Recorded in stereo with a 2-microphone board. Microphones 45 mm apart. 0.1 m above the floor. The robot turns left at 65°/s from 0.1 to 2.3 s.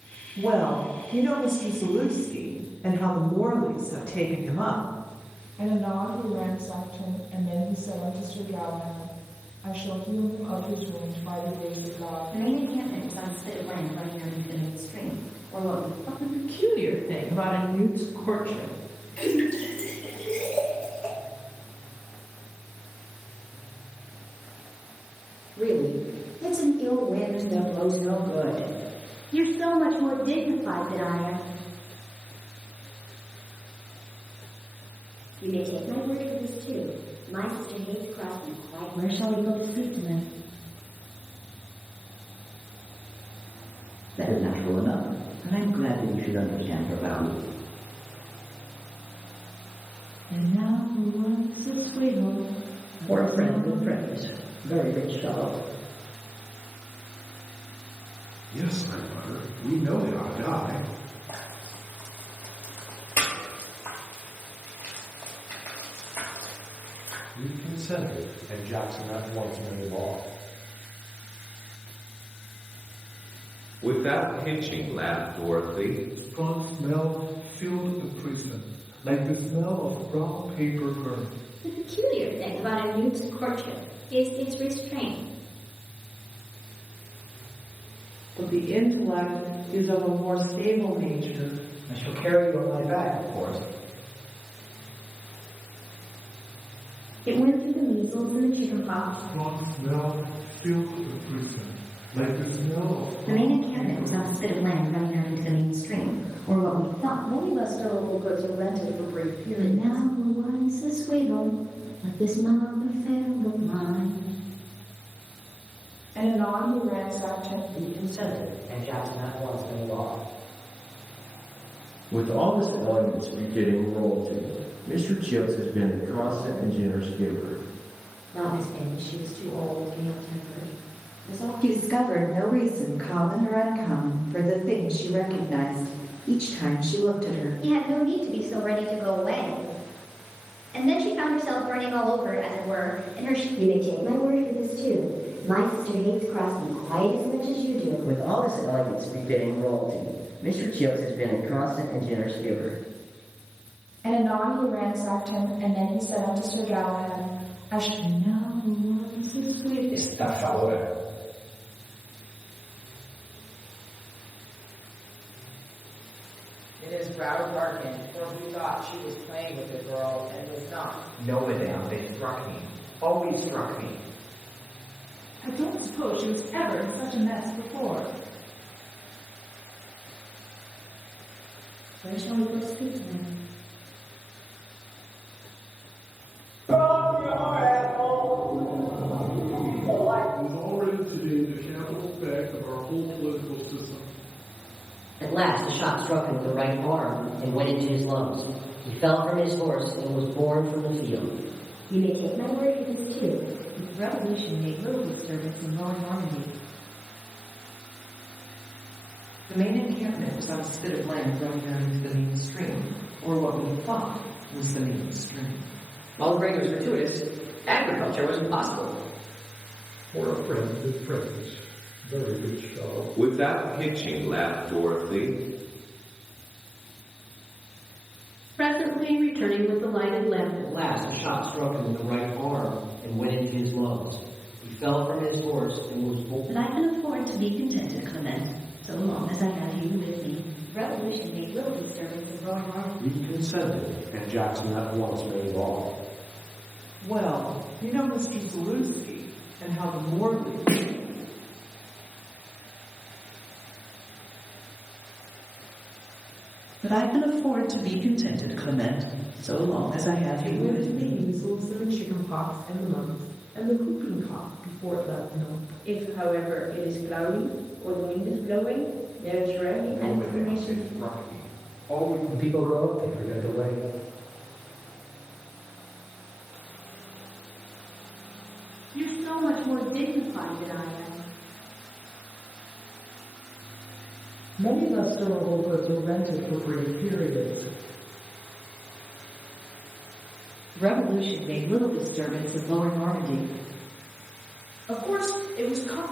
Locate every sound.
0.4 s a woman speaking: 20° right (ahead or behind), 1.3 m; by 4.9 s 20° left (ahead or behind), 1.3 m
5.6 s a woman speaking: 30° right (ahead or behind), 1.9 m
12.3 s a woman speaking: 45° left (ahead or behind), 2.0 m
16.2 s a woman speaking: 40° left (ahead or behind), 1.7 m
19.2 s a splash: 20° left (ahead or behind), 1.3 m
25.6 s a woman speaking: 10° right (ahead or behind), 1.4 m
29.3 s a woman speaking: 25° left (ahead or behind), 1.2 m
35.4 s a woman speaking: 10° left (ahead or behind), 1.4 m
39.0 s a woman speaking: 30° left (ahead or behind), 1.7 m
44.2 s a man speaking: 35° right (ahead or behind), 1.3 m
50.3 s a woman speaking: 30° right (ahead or behind), 1.2 m
53.1 s a man speaking: 20° right (ahead or behind), 1.1 m
58.5 s a man speaking: 5° left (ahead or behind), 1.2 m
61.3 s frying: 45° left (ahead or behind), 1.7 m
67.3 s a man speaking: 5° left (ahead or behind), 1.2 m
73.8 s a man speaking: 20° left (ahead or behind), 1.2 m
76.2 s a man speaking: 35° right (ahead or behind), 1.6 m
81.6 s a woman speaking: 10° left (ahead or behind), 1.6 m
88.4 s a woman speaking: 15° left (ahead or behind), 1.5 m
91.9 s a man speaking: 10° right (ahead or behind), 1.6 m
97.3 s a woman speaking: 30° right (ahead or behind), 1.4 m
99.1 s a man speaking: 35° right (ahead or behind), 2.0 m
103.3 s a woman speaking: 25° left (ahead or behind), 1.2 m
107.2 s a woman speaking: 15° left (ahead or behind), 1.3 m
109.6 s a woman speaking: 30° right (ahead or behind), 1.3 m
116.2 s a woman speaking: centre (ahead or behind), 1.5 m
117.7 s a man speaking: centre (ahead or behind), 1.8 m
122.1 s a man speaking: 25° right (ahead or behind), 1.9 m
128.3 s a woman speaking: 25° left (ahead or behind), 1.4 m
131.6 s a woman speaking: 15° left (ahead or behind), 1.4 m
137.6 s a woman speaking: 25° right (ahead or behind), 1.3 m
143.6 s a woman speaking: 25° right (ahead or behind), 1.7 m
148.0 s a man speaking: 30° left (ahead or behind), 1.3 m
154.0 s a woman speaking: 5° right (ahead or behind), 1.3 m
158.0 s a woman speaking: 20° right (ahead or behind), 1.9 m
159.9 s a man speaking: 20° left (ahead or behind), 1.6 m
166.8 s a woman speaking: 5° left (ahead or behind), 1.3 m
171.2 s a man speaking: 30° right (ahead or behind), 1.4 m
175.4 s a woman speaking: 30° left (ahead or behind), 1.4 m
182.0 s a woman speaking: centre (ahead or behind), 1.9 m
186.7 s a shout: 5° right (ahead or behind), 1.3 m
190.3 s a man speaking: 30° right (ahead or behind), 1.6 m
195.2 s a man speaking: 25° left (ahead or behind), 2.0 m
201.9 s a woman speaking: 30° left (ahead or behind), 1.5 m
203.9 s a woman speaking: 30° left (ahead or behind), 1.4 m
209.5 s a woman speaking: 20° left (ahead or behind), 1.6 m
216.2 s a man speaking: 15° left (ahead or behind), 1.4 m
220.1 s a man speaking: 15° left (ahead or behind), 1.3 m
223.2 s a man speaking: 5° right (ahead or behind), 1.5 m
228.6 s a woman speaking: 20° left (ahead or behind), 1.2 m
230.6 s a man speaking: 30° left (ahead or behind), 1.5 m
236.5 s a woman speaking: 20° right (ahead or behind), 1.1 m
240.7 s a woman speaking: 35° right (ahead or behind), 1.6 m
243.0 s a man speaking: 15° left (ahead or behind), 1.2 m
247.0 s a woman speaking: 30° right (ahead or behind), 1.5 m
250.7 s a snare drum: 45° left (ahead or behind), 1.3 m
256.8 s a woman speaking: 5° left (ahead or behind), 1.2 m
260.4 s a woman speaking: 20° left (ahead or behind), 1.1 m
265.9 s a woman speaking: 25° right (ahead or behind), 1.5 m
269.9 s a man speaking: centre (ahead or behind), 1.2 m
272.3 s a man speaking: centre (ahead or behind), 1.8 m
278.9 s a woman speaking: 35° right (ahead or behind), 1.4 m
284.6 s a woman speaking: 30° left (ahead or behind), 1.3 m
290.8 s a woman speaking: 15° right (ahead or behind), 1.1 m
294.9 s a woman speaking: 10° right (ahead or behind), 1.7 m